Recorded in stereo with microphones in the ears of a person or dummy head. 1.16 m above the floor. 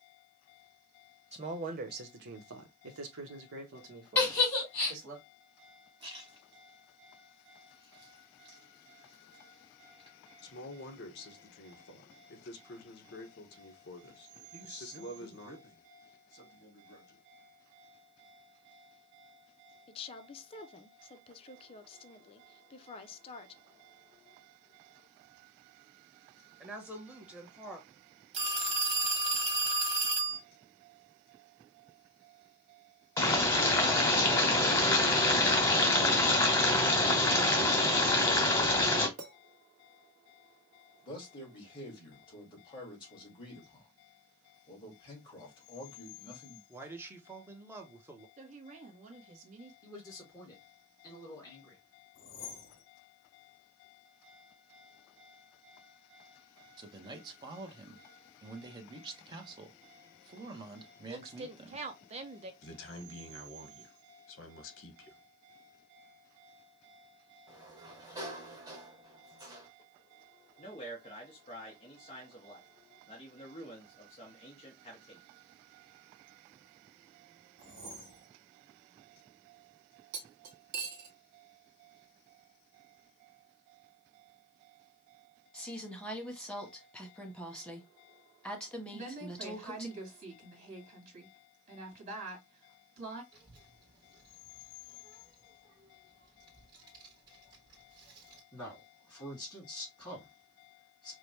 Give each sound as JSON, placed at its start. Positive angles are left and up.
{"t": 1.3, "sound": "a man speaking", "side_deg": -30, "distance_m": 1.0}
{"t": 4.2, "sound": "a giggle", "side_deg": 15, "distance_m": 2.0}
{"t": 6.0, "sound": "a splash", "side_deg": -25, "distance_m": 1.2}
{"t": 10.4, "sound": "a man speaking", "side_deg": 55, "distance_m": 1.2}
{"t": 14.5, "sound": "a man speaking", "side_deg": 60, "distance_m": 2.0}
{"t": 19.9, "sound": "a woman speaking", "side_deg": 30, "distance_m": 0.6}
{"t": 26.6, "sound": "a woman speaking", "side_deg": -10, "distance_m": 1.3}
{"t": 28.3, "sound": "a phone ringing", "side_deg": -40, "distance_m": 1.8}
{"t": 33.2, "sound": "boiling", "side_deg": 10, "distance_m": 1.2}
{"t": 39.2, "sound": "a clink", "side_deg": -50, "distance_m": 1.4}
{"t": 41.0, "sound": "a man speaking", "side_deg": 25, "distance_m": 1.9}
{"t": 46.7, "sound": "a man speaking", "side_deg": -15, "distance_m": 0.9}
{"t": 48.4, "sound": "a woman speaking", "side_deg": -40, "distance_m": 1.1}
{"t": 49.8, "sound": "a man speaking", "side_deg": 20, "distance_m": 1.5}
{"t": 52.1, "sound": "a whoosh", "side_deg": 50, "distance_m": 1.8}
{"t": 56.8, "sound": "a man speaking", "side_deg": -25, "distance_m": 0.8}
{"t": 61.1, "sound": "a woman speaking", "side_deg": -30, "distance_m": 0.6}
{"t": 62.6, "sound": "a man speaking", "side_deg": 65, "distance_m": 1.4}
{"t": 67.5, "sound": "a sliding door", "side_deg": -20, "distance_m": 1.1}
{"t": 70.6, "sound": "a man speaking", "side_deg": 30, "distance_m": 1.1}
{"t": 77.6, "sound": "a whoosh", "side_deg": -25, "distance_m": 1.1}
{"t": 80.1, "sound": "cutlery clinking", "side_deg": -55, "distance_m": 0.8}
{"t": 85.5, "sound": "a woman speaking", "side_deg": 5, "distance_m": 1.2}
{"t": 88.9, "sound": "a woman speaking", "side_deg": -40, "distance_m": 1.8}
{"t": 93.3, "sound": "a child speaking", "side_deg": -25, "distance_m": 1.4}
{"t": 98.5, "sound": "a man speaking", "side_deg": 20, "distance_m": 2.5}